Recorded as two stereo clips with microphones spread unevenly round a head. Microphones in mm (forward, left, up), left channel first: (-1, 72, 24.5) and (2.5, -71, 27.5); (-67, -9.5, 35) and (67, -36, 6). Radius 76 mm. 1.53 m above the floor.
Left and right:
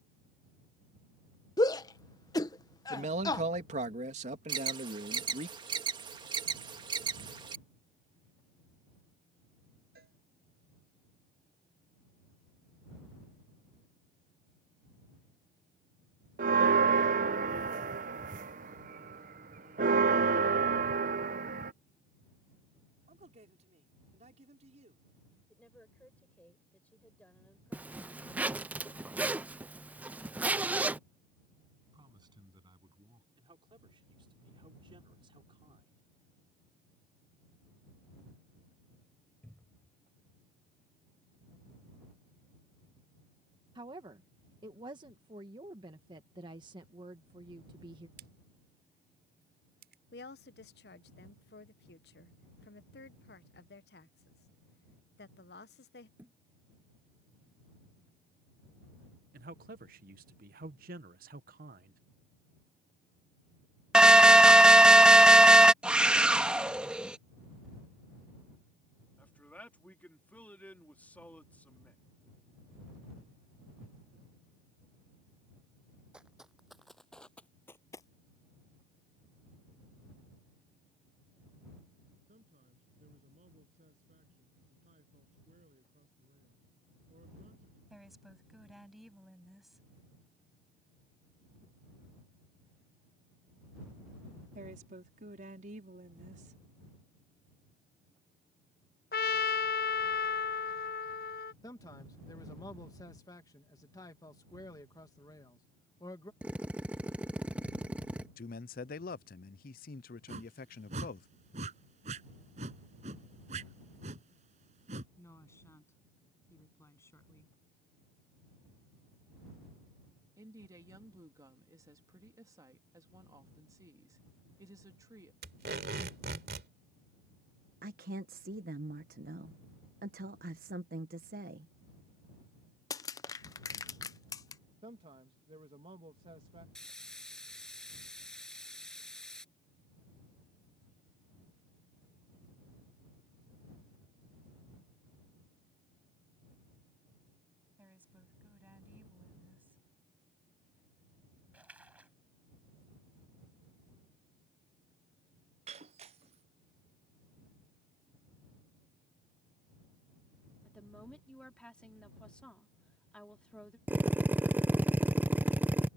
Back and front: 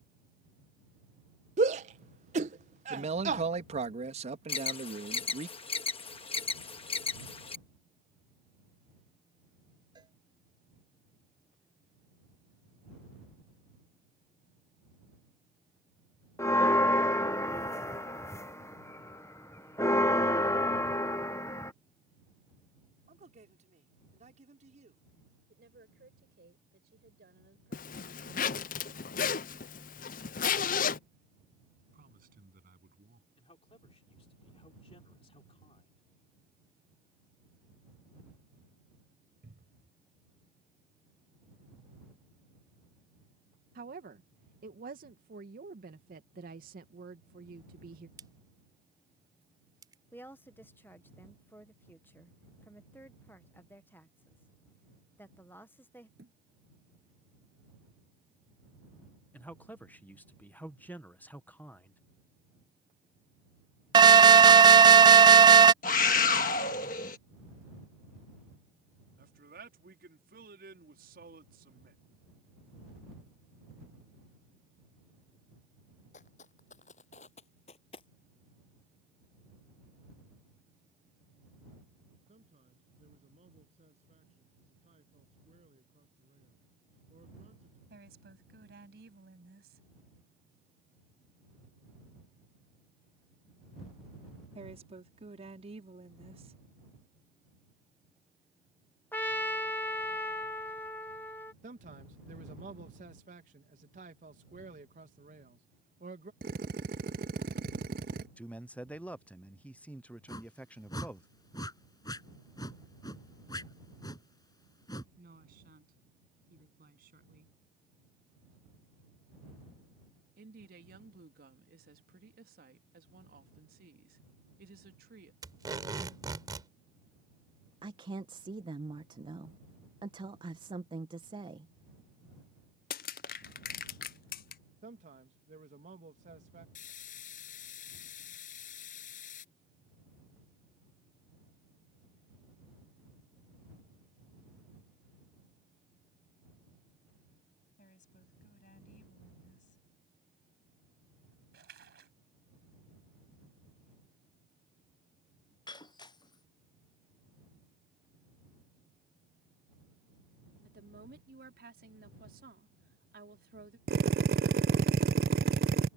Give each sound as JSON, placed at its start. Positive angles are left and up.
{"t": 1.6, "sound": "a shout", "azimuth_deg": 25}
{"t": 2.9, "sound": "a man speaking", "azimuth_deg": -50}
{"t": 4.5, "sound": "an alarm", "azimuth_deg": -150}
{"t": 9.9, "sound": "a cowbell", "azimuth_deg": -70}
{"t": 16.4, "sound": "a bell", "azimuth_deg": -120}
{"t": 23.1, "sound": "a man speaking", "azimuth_deg": -45}
{"t": 25.5, "sound": "a woman speaking", "azimuth_deg": 10}
{"t": 27.7, "sound": "a zipper", "azimuth_deg": -170}
{"t": 31.9, "sound": "a man speaking", "azimuth_deg": -30}
{"t": 33.4, "sound": "a man speaking", "azimuth_deg": -145}
{"t": 39.4, "sound": "a cupboard door", "azimuth_deg": 10}
{"t": 43.8, "sound": "a woman speaking", "azimuth_deg": -30}
{"t": 48.2, "sound": "a crack", "azimuth_deg": -75}
{"t": 50.1, "sound": "a woman speaking", "azimuth_deg": 90}
{"t": 56.2, "sound": "a thud", "azimuth_deg": -10}
{"t": 59.3, "sound": "a man speaking", "azimuth_deg": -115}
{"t": 63.9, "sound": "an alarm", "azimuth_deg": -5}
{"t": 65.8, "sound": "a scream", "azimuth_deg": -170}
{"t": 69.2, "sound": "a man speaking", "azimuth_deg": 10}
{"t": 76.1, "sound": "footsteps", "azimuth_deg": -170}
{"t": 82.3, "sound": "a man speaking", "azimuth_deg": -50}
{"t": 87.9, "sound": "a woman speaking", "azimuth_deg": 0}
{"t": 94.5, "sound": "a woman speaking", "azimuth_deg": -55}
{"t": 99.1, "sound": "a trumpet", "azimuth_deg": 100}
{"t": 101.6, "sound": "a man speaking", "azimuth_deg": 25}
{"t": 106.4, "sound": "a drill", "azimuth_deg": -10}
{"t": 108.4, "sound": "a man speaking", "azimuth_deg": 85}
{"t": 110.3, "sound": "a whoosh", "azimuth_deg": -130}
{"t": 115.2, "sound": "a woman speaking", "azimuth_deg": 20}
{"t": 120.4, "sound": "a woman speaking", "azimuth_deg": -20}
{"t": 125.4, "sound": "tape being pulled", "azimuth_deg": -80}
{"t": 127.8, "sound": "a woman speaking", "azimuth_deg": -65}
{"t": 132.9, "sound": "crushing", "azimuth_deg": 160}
{"t": 134.8, "sound": "a man speaking", "azimuth_deg": -35}
{"t": 136.8, "sound": "frying", "azimuth_deg": 175}
{"t": 147.8, "sound": "a woman speaking", "azimuth_deg": -165}
{"t": 151.5, "sound": "a splash", "azimuth_deg": -10}
{"t": 155.7, "sound": "breaking glass", "azimuth_deg": -135}
{"t": 160.7, "sound": "a woman speaking", "azimuth_deg": 10}
{"t": 163.9, "sound": "a drill", "azimuth_deg": -10}